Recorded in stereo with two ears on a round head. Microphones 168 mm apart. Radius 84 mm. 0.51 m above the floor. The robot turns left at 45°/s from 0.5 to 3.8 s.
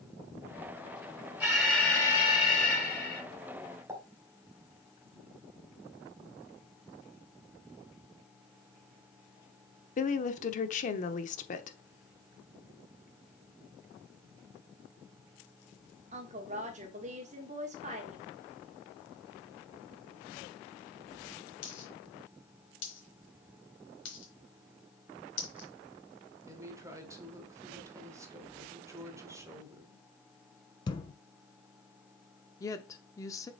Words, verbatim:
Billy lifted her chin the least bit. Uncle Roger believes in boys fighting. Amy tried to look through the telescope over George's shoulder. Yet, you say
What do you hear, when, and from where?
1.4 s an alarm: 170° right, 4 m; by 3.2 s 110° left, 4 m
3.9 s a pop: 15° right (ahead or behind), 2.5 m
10.0 s a woman speaking: 40° left (ahead or behind), 0.9 m
16.1 s a woman speaking: 40° right (ahead or behind), 1.3 m
21.6 s a dropped coin: 70° left (ahead or behind), 3 m
26.5 s a woman speaking: 15° right (ahead or behind), 1.4 m
30.9 s a thud: 25° left (ahead or behind), 0.6 m
32.6 s a woman speaking: 15° left (ahead or behind), 0.7 m